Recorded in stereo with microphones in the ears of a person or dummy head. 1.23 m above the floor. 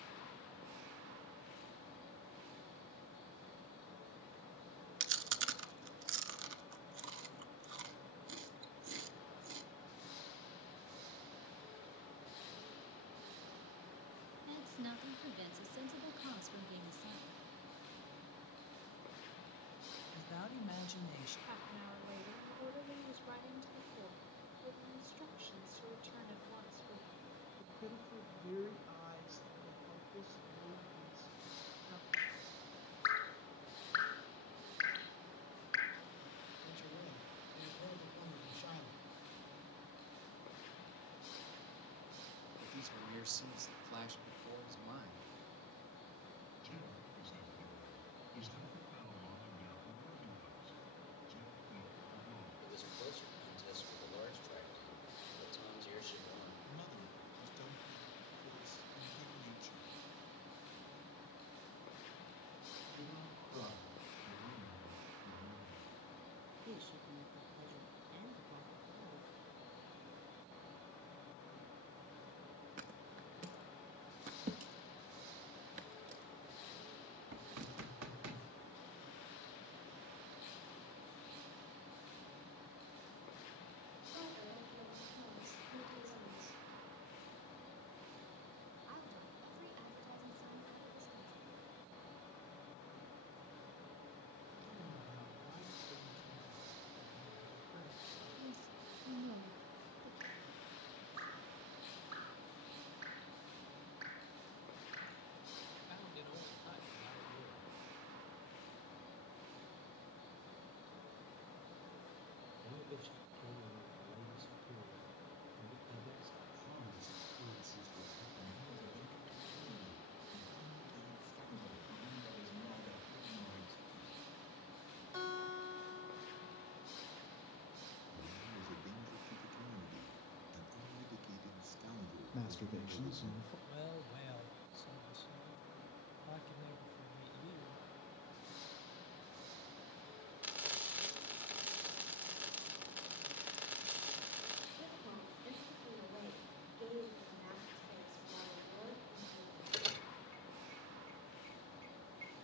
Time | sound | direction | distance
5.0 | chewing | 60° right (ahead or behind) | 0.9 m
14.5 | a woman speaking | 75° right (ahead or behind) | 1.1 m
20.1 | a woman speaking | 75° left (ahead or behind) | 1.0 m
21.5 | a woman speaking | 45° right (ahead or behind) | 0.9 m
27.6 | a woman speaking | 15° right (ahead or behind) | 1.4 m
32.1 | dripping | 20° left (ahead or behind) | 0.7 m
36.6 | a man speaking | 60° left (ahead or behind) | 3 m
42.6 | a man speaking | 85° right | 1.4 m
46.6 | a man speaking | centre (ahead or behind) | 9.5 m
52.6 | a man speaking | 35° left (ahead or behind) | 6 m
56.6 | a man speaking | 75° left (ahead or behind) | 1.7 m
62.9 | a man speaking | 65° right (ahead or behind) | 8.5 m
66.7 | a woman speaking | 45° right (ahead or behind) | 1.6 m
72.8 | a thud | 45° right (ahead or behind) | 0.8 m
77.3 | knocking | 80° right | 1.5 m
84.1 | a woman speaking | 85° right | 8.5 m
88.9 | a woman speaking | 60° right (ahead or behind) | 1.3 m
94.6 | a man speaking | 40° right (ahead or behind) | 8.5 m
98.4 | a woman speaking | 80° right | 0.7 m
100.2 | dripping | 85° right | 5.5 m
105.9 | a man speaking | 50° left (ahead or behind) | 3.5 m
112.6 | a man speaking | 30° right (ahead or behind) | 1.3 m
116.4 | a man speaking | 60° right (ahead or behind) | 3.5 m
118.3 | a man speaking | 10° left (ahead or behind) | 9.5 m
125.1 | a guitar | 20° right (ahead or behind) | 8 m
128.1 | a man speaking | 75° right (ahead or behind) | 1.3 m
132.3 | a man speaking | 20° left (ahead or behind) | 0.8 m
133.7 | a man speaking | 55° left (ahead or behind) | 0.8 m
140.4 | frying | 5° right (ahead or behind) | 0.5 m
144.8 | a woman speaking | 60° right (ahead or behind) | 4 m
149.7 | an alarm | 35° right (ahead or behind) | 3 m